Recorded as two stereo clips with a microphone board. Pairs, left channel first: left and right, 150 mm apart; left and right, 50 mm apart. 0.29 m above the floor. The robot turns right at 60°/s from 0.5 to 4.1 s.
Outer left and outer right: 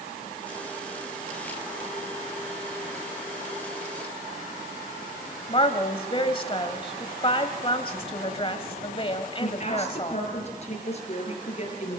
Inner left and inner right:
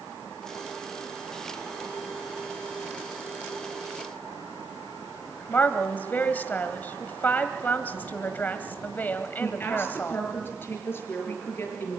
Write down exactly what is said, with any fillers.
Margot was very stylish, with five flounces to her dress, a veil, and a parasol.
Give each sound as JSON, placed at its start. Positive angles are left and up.
{"t": 5.5, "sound": "a woman speaking", "side_deg": 40, "distance_m": 1.5}
{"t": 9.4, "sound": "a woman speaking", "side_deg": 45, "distance_m": 6.5}